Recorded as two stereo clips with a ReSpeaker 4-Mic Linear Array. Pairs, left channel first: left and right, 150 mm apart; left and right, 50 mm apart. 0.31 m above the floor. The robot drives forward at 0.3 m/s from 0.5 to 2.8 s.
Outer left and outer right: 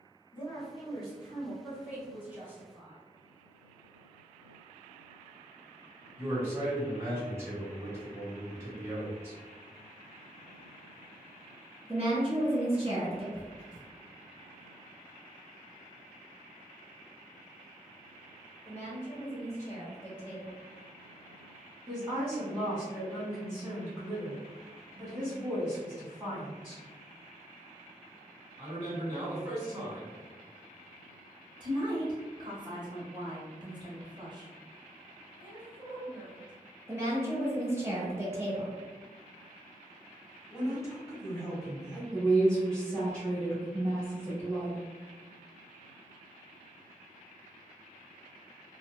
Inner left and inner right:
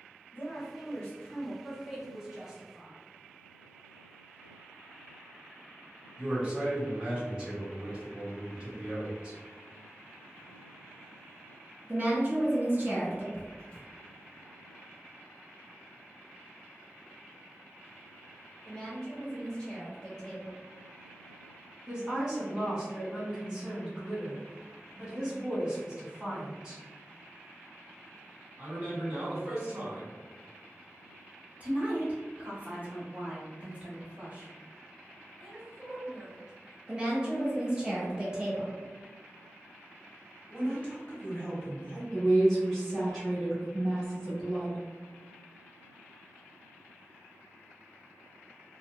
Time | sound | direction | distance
0.3 | a woman speaking | 30° left (ahead or behind) | 1.6 m
1.6 | a woman speaking | 10° right (ahead or behind) | 1.1 m
6.2 | a man speaking | 15° right (ahead or behind) | 1.3 m
11.9 | a woman speaking | 40° right (ahead or behind) | 1.6 m
13.3 | a squeak | 25° left (ahead or behind) | 0.8 m
18.6 | a woman speaking | 10° left (ahead or behind) | 1.5 m
21.9 | a woman speaking | 15° right (ahead or behind) | 1.8 m
28.6 | a man speaking | 10° right (ahead or behind) | 2.0 m
31.6 | a woman speaking | 30° right (ahead or behind) | 1.0 m
35.4 | a woman speaking | 10° right (ahead or behind) | 1.4 m
36.9 | a woman speaking | 20° right (ahead or behind) | 0.9 m
40.5 | a woman speaking | 20° left (ahead or behind) | 1.8 m
42.1 | a woman speaking | 5° left (ahead or behind) | 1.1 m